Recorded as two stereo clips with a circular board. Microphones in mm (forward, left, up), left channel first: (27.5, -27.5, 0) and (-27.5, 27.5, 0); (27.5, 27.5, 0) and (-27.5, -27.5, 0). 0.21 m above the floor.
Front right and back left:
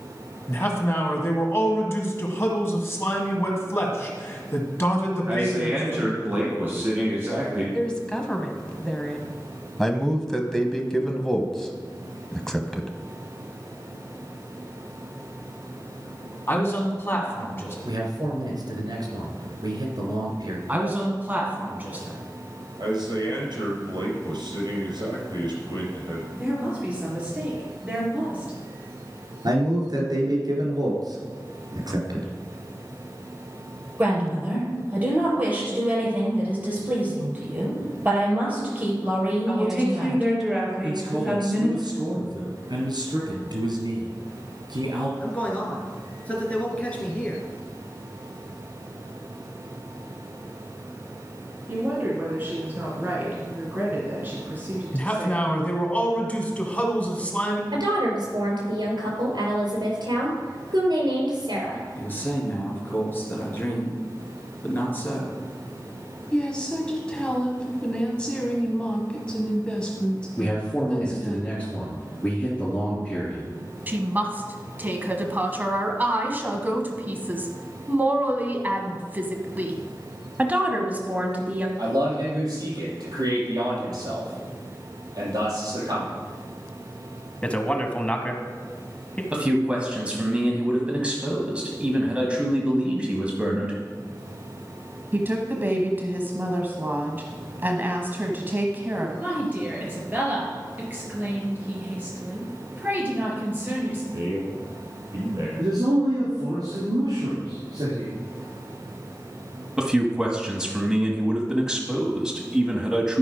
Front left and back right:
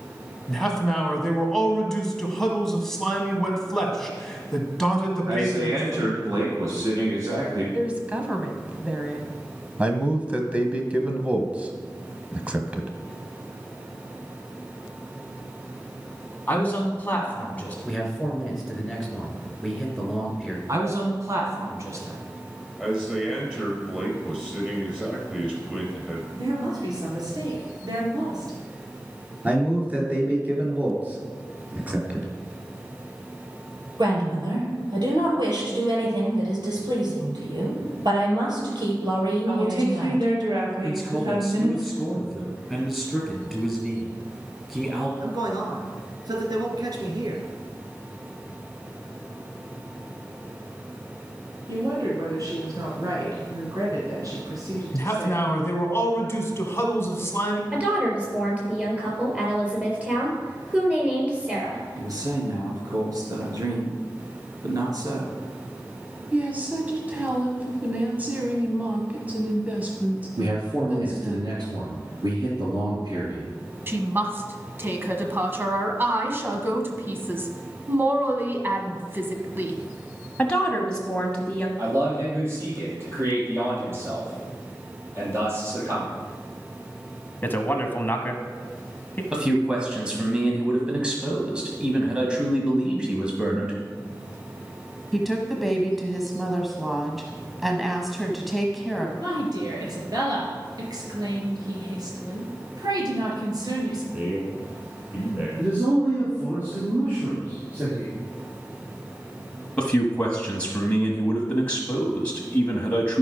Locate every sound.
0.5 s a man speaking: 35° right, 1.8 m
5.3 s a man speaking: 170° right, 2.5 m
7.7 s a woman speaking: 105° right, 1.1 m
9.8 s a man speaking: 115° right, 1.0 m
16.5 s a man speaking: 10° right, 2 m
17.9 s a man speaking: 140° left, 2.5 m
20.7 s a man speaking: 160° right, 2 m
22.8 s a man speaking: 145° left, 3.5 m
26.3 s a woman speaking: 150° right, 4 m
29.4 s a man speaking: 155° left, 3 m
34.0 s a woman speaking: 155° right, 4.5 m
39.5 s a woman speaking: 140° right, 4 m
40.8 s a man speaking: 135° left, 3 m
45.2 s a man speaking: 115° right, 2.5 m
51.7 s a woman speaking: 160° right, 3 m
54.9 s a man speaking: 15° left, 1.7 m
57.7 s a woman speaking: 155° left, 4 m
62.0 s a man speaking: 105° right, 3 m
66.3 s a woman speaking: 100° right, 1.1 m
70.4 s a man speaking: 115° right, 3.5 m
73.9 s a woman speaking: 175° right, 1.4 m
80.4 s a woman speaking: 100° left, 1.2 m
81.8 s a man speaking: 170° left, 5 m
87.4 s a man speaking: 15° left, 1.1 m
89.3 s a man speaking: 175° left, 1.4 m
95.1 s a woman speaking: 140° left, 1.1 m
99.2 s a woman speaking: 160° right, 4 m
104.1 s a man speaking: 165° left, 2.5 m
105.6 s a man speaking: 165° left, 3.5 m
109.8 s a man speaking: 65° left, 1.1 m